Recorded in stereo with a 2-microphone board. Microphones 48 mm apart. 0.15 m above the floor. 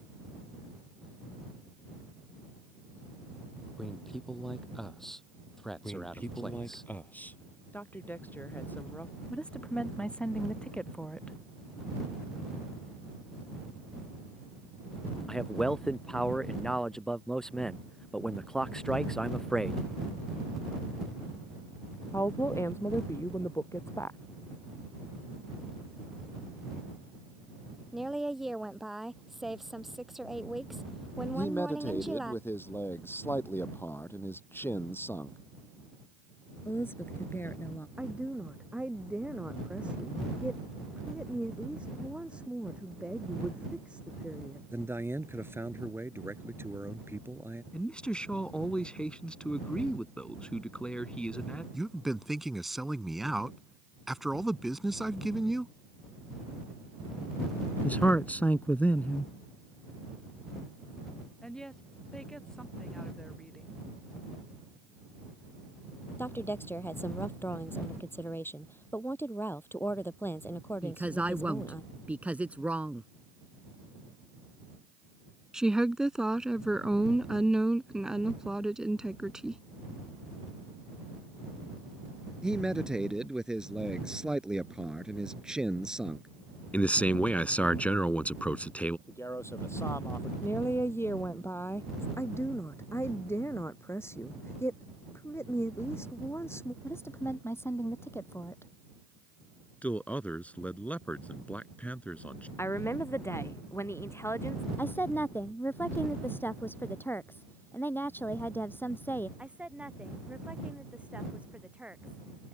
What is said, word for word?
When people like us, threats when are out of place. People like us. Doctor Dexter had some rough... What is to prevent my sending the ticket for it? I have wealth and power and knowledge above most men, but when the clock strikes, I'm afraid. How old will Anne's mother be when the book gets back? Nearly a year went by, save some six or eight weeks, when one morning in July... He meditated with his legs slightly apart and his chin sunk. Elizabeth could bear it no longer. I do not, I dare not press you. Yet permit me at least once more to beg you would fix the period. Then Diane could have found her way directly to her own people, I... And Mister Shaw always hastens to agree with those who declare he is an ad... You haven't been thinking of selling me out? After all the business I've given you? His heart sank within him. And yet, they get something out of their reading. Doctor Dexter had some rough drawings under consideration, but wanted Ralph to order the plans in accordance because with his own... Because I won't. Because it's wrong. She hugged the thought of her own unknown and unapplauded integrity. He meditated with his legs slightly apart and his chin sunk. In the same way, I saw our general once approach the table. Figueros of Assam offered... Nearly a year went by. I do not, I dare not press you. Yet permit me at least once more... What is to prevent my sending the ticket for it? Still others led leopards and black panthers on... I remember the day when the intelligence... I said nothing, reflecting that the stuff was for the Turks, and they naturally had to have some say. I said nothing, reflecting that the stuff was for the Turks.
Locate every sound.
3.8 s a man speaking: 10° left (ahead or behind)
5.8 s a man speaking: 40° left (ahead or behind)
7.7 s a woman speaking: 40° left (ahead or behind)
9.3 s a woman speaking: 25° left (ahead or behind)
15.3 s a man speaking: 15° left (ahead or behind)
22.1 s a woman speaking: 75° left (ahead or behind)
27.9 s a woman speaking: 5° right (ahead or behind)
31.3 s a man speaking: 55° left (ahead or behind)
36.6 s a woman speaking: 55° left (ahead or behind)
38.0 s a woman speaking: 20° right (ahead or behind)
44.7 s a man speaking: 60° right (ahead or behind)
47.7 s a man speaking: 20° left (ahead or behind)
51.7 s a man speaking: 5° right (ahead or behind)
57.8 s a man speaking: 35° left (ahead or behind)
61.4 s a woman speaking: 15° left (ahead or behind)
66.2 s a woman speaking: 55° left (ahead or behind)
70.8 s a woman speaking: 30° right (ahead or behind)
75.5 s a woman speaking: 15° right (ahead or behind)
82.4 s a man speaking: 15° right (ahead or behind)
86.7 s a man speaking: 30° left (ahead or behind)
89.1 s a man speaking: 75° left (ahead or behind)
90.4 s a woman speaking: 65° left (ahead or behind)
92.2 s a woman speaking: 70° left (ahead or behind)
96.8 s a woman speaking: 65° left (ahead or behind)
99.8 s a man speaking: 30° left (ahead or behind)
102.6 s a woman speaking: 75° left (ahead or behind)
104.8 s a woman speaking: 45° left (ahead or behind)
109.4 s a woman speaking: 25° right (ahead or behind)